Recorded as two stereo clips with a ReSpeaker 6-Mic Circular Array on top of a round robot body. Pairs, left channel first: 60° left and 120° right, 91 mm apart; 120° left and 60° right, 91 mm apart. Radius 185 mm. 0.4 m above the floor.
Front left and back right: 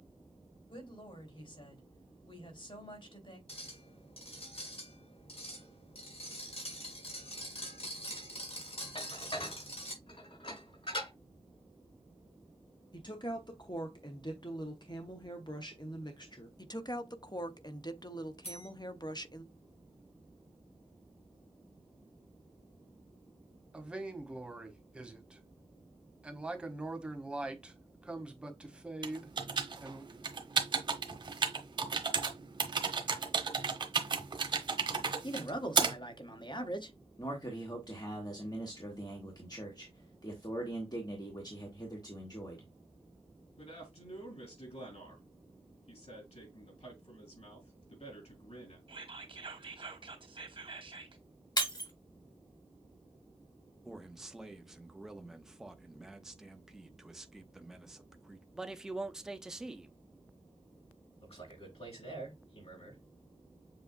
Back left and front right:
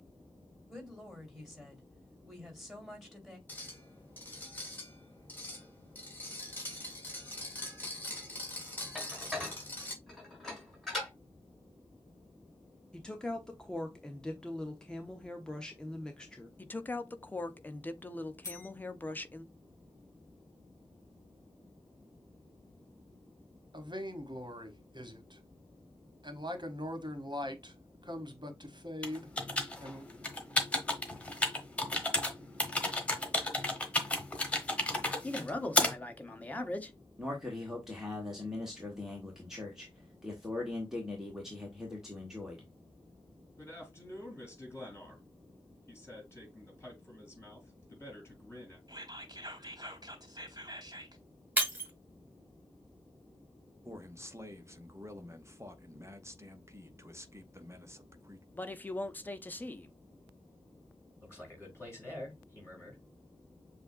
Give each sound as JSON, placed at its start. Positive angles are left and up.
{"t": 0.7, "sound": "a woman speaking", "azimuth_deg": 30, "distance_m": 3.0}
{"t": 3.5, "sound": "a clink", "azimuth_deg": 50, "distance_m": 2.5}
{"t": 8.9, "sound": "dishes clattering", "azimuth_deg": 30, "distance_m": 3.0}
{"t": 12.9, "sound": "a woman speaking", "azimuth_deg": 40, "distance_m": 1.0}
{"t": 16.6, "sound": "a woman speaking", "azimuth_deg": 55, "distance_m": 0.9}
{"t": 18.4, "sound": "a bell", "azimuth_deg": 60, "distance_m": 4.0}
{"t": 23.7, "sound": "a man speaking", "azimuth_deg": -45, "distance_m": 1.6}
{"t": 29.0, "sound": "typing on a keyboard", "azimuth_deg": -160, "distance_m": 1.0}
{"t": 35.2, "sound": "a man speaking", "azimuth_deg": 50, "distance_m": 1.4}
{"t": 37.2, "sound": "a man speaking", "azimuth_deg": 25, "distance_m": 1.8}
{"t": 43.6, "sound": "a man speaking", "azimuth_deg": 55, "distance_m": 5.0}
{"t": 48.9, "sound": "whispering", "azimuth_deg": -105, "distance_m": 2.5}
{"t": 51.6, "sound": "breaking glass", "azimuth_deg": 15, "distance_m": 1.8}
{"t": 53.9, "sound": "a man speaking", "azimuth_deg": -40, "distance_m": 1.1}
{"t": 58.5, "sound": "a man speaking", "azimuth_deg": 165, "distance_m": 1.0}
{"t": 61.2, "sound": "a man speaking", "azimuth_deg": 55, "distance_m": 5.0}